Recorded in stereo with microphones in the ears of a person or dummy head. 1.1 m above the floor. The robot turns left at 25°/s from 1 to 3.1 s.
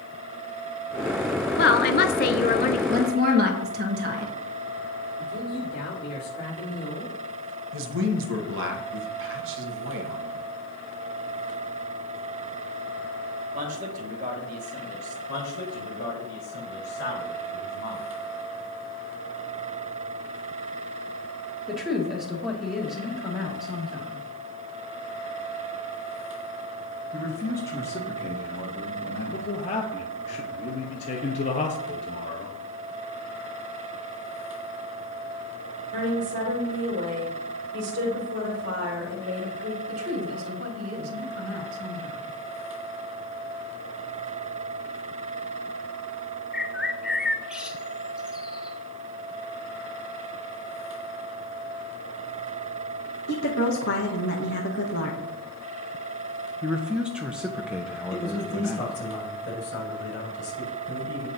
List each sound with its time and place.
1.6 s a woman speaking: 80° left, 0.6 m; by 2.8 s 50° left, 0.6 m
2.9 s a woman speaking: 40° right (ahead or behind), 1.5 m; by 4.3 s 45° right (ahead or behind), 1.5 m
5.2 s a man speaking: 35° left (ahead or behind), 3.5 m
7.7 s a man speaking: 65° right (ahead or behind), 1.3 m
13.5 s a man speaking: 40° right (ahead or behind), 1.8 m
15.3 s a man speaking: 75° left (ahead or behind), 1.9 m
21.7 s a woman speaking: centre (ahead or behind), 2 m
27.1 s a man speaking: 10° left (ahead or behind), 1.9 m
29.3 s a man speaking: 40° left (ahead or behind), 1.0 m
35.9 s a woman speaking: 65° right (ahead or behind), 3 m
39.9 s a woman speaking: 85° right, 2.0 m
46.5 s a bird: 5° right (ahead or behind), 0.6 m
53.3 s a woman speaking: 60° left (ahead or behind), 0.8 m
56.6 s a man speaking: 5° right (ahead or behind), 1.0 m
58.1 s a man speaking: 55° left (ahead or behind), 4.5 m